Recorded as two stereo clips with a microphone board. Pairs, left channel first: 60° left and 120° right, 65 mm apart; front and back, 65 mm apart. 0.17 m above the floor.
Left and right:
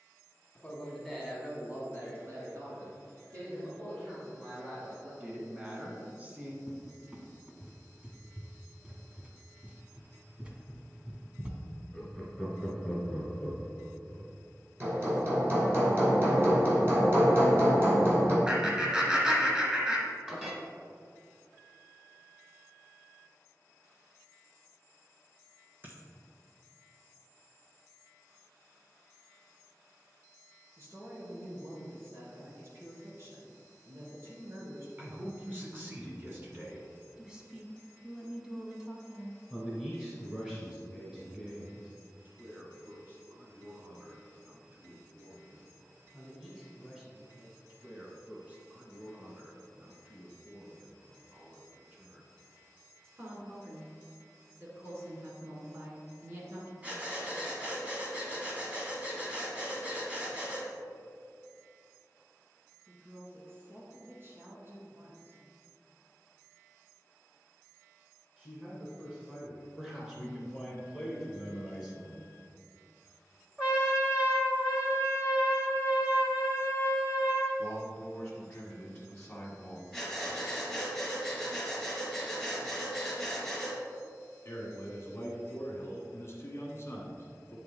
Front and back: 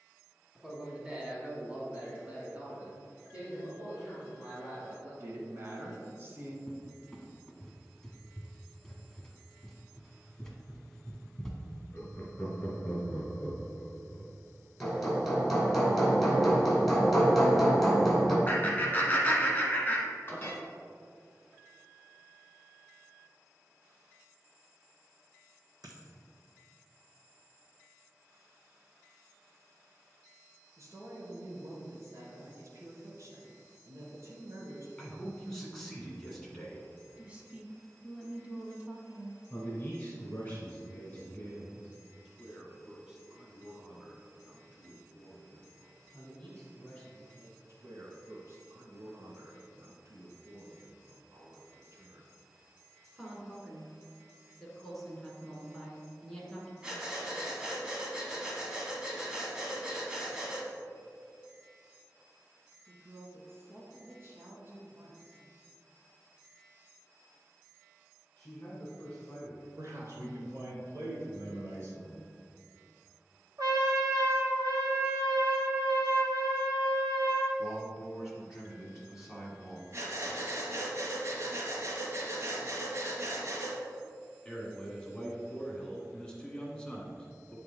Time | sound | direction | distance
0.6 | a man speaking | 105° left | 1.5 m
5.2 | a woman speaking | 175° right | 1.4 m
6.7 | a cupboard door | 70° right | 0.9 m
11.9 | laughter | 40° right | 1.4 m
14.8 | hammering | 85° right | 1.6 m
18.5 | laughter | 50° right | 2 m
20.3 | a clink | 45° right | 1.4 m
25.8 | a dropped coin | straight behind | 1.6 m
30.8 | a woman speaking | 160° right | 2 m
35.0 | a man speaking | 80° right | 1.9 m
37.2 | a woman speaking | straight behind | 1.1 m
39.5 | a man speaking | 55° right | 1.3 m
42.2 | a man speaking | 105° right | 1.5 m
46.1 | a man speaking | 50° right | 1.3 m
47.7 | a man speaking | straight behind | 1.6 m
53.0 | a woman speaking | 80° right | 1.9 m
56.8 | breathing | 125° right | 1.5 m
62.9 | a woman speaking | 155° right | 1.8 m
68.4 | a man speaking | 70° right | 1.7 m
69.8 | a man speaking | 160° left | 2 m
73.6 | a trumpet | 165° left | 1.8 m
77.6 | a man speaking | 105° left | 1.3 m
79.9 | breathing | 145° left | 2 m
84.5 | a man speaking | 75° left | 1.7 m